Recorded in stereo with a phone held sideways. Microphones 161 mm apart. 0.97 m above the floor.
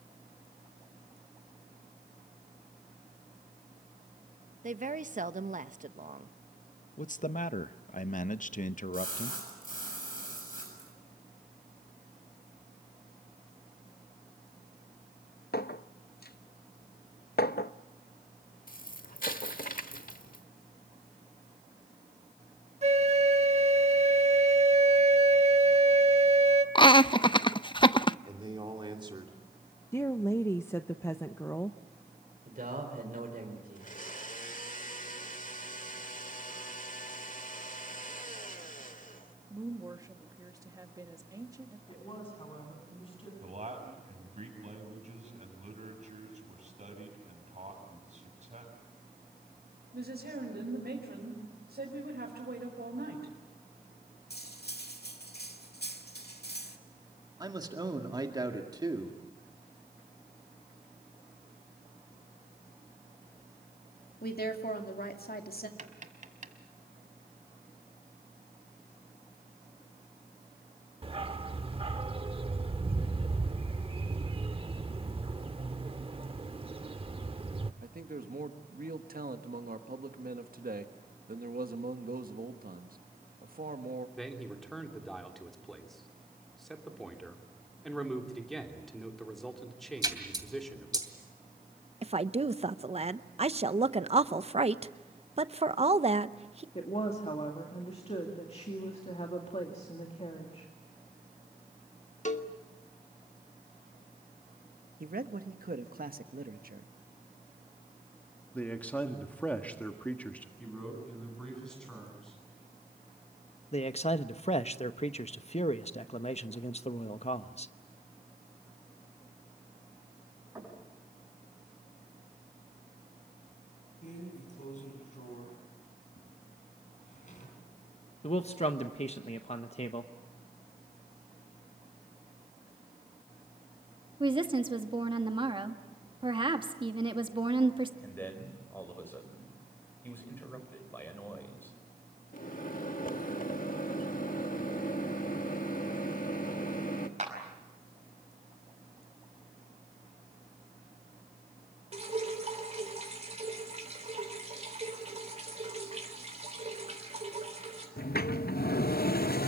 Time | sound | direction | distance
4.6 | a woman speaking | 55° right (ahead or behind) | 0.8 m
7.0 | a man speaking | 55° left (ahead or behind) | 0.6 m
8.9 | a splash | 60° left (ahead or behind) | 7.5 m
15.5 | a clink | 75° left (ahead or behind) | 0.5 m
18.7 | an explosion | 60° left (ahead or behind) | 1.0 m
22.8 | a flute | 40° right (ahead or behind) | 1.3 m
26.8 | laughter | 30° left (ahead or behind) | 0.5 m
28.2 | a man speaking | 30° right (ahead or behind) | 3 m
29.9 | a woman speaking | 15° left (ahead or behind) | 0.6 m
32.5 | a man speaking | 55° right (ahead or behind) | 4 m
33.8 | a blender | 55° left (ahead or behind) | 1.6 m
39.5 | a woman speaking | 20° right (ahead or behind) | 1.8 m
41.9 | a woman speaking | 35° left (ahead or behind) | 8 m
43.4 | a man speaking | 45° right (ahead or behind) | 6.5 m
49.9 | a woman speaking | 85° right | 5 m
54.3 | cutlery clinking | 85° left | 1.9 m
57.4 | a man speaking | 25° right (ahead or behind) | 1.9 m
64.2 | a woman speaking | 70° left (ahead or behind) | 2.5 m
65.8 | tapping | 50° right (ahead or behind) | 1.5 m
71.0 | a dog barking | 35° right (ahead or behind) | 0.8 m
77.8 | a man speaking | 65° right (ahead or behind) | 1.6 m
84.2 | a man speaking | centre (ahead or behind) | 3 m
90.0 | a splash | 25° right (ahead or behind) | 2.5 m
92.0 | a woman speaking | 40° right (ahead or behind) | 0.7 m
96.8 | a woman speaking | 40° left (ahead or behind) | 2.5 m
102.2 | a cowbell | 50° left (ahead or behind) | 1.3 m
105.0 | a man speaking | 65° right (ahead or behind) | 1.3 m
108.5 | a man speaking | 10° left (ahead or behind) | 1.5 m
110.6 | a man speaking | 5° left (ahead or behind) | 9.5 m
113.7 | a man speaking | 40° left (ahead or behind) | 0.9 m
120.5 | knocking | 20° right (ahead or behind) | 6 m
124.0 | a drawer | 50° left (ahead or behind) | 5.5 m
128.2 | a man speaking | 40° left (ahead or behind) | 1.0 m
134.2 | a woman speaking | 30° right (ahead or behind) | 1.7 m
138.0 | a man speaking | 15° left (ahead or behind) | 4.5 m
142.3 | a microwave | 60° left (ahead or behind) | 1.4 m
147.2 | a clap | 45° right (ahead or behind) | 5 m
151.9 | dripping | 40° right (ahead or behind) | 4 m
158.0 | a sliding door | 75° left (ahead or behind) | 0.5 m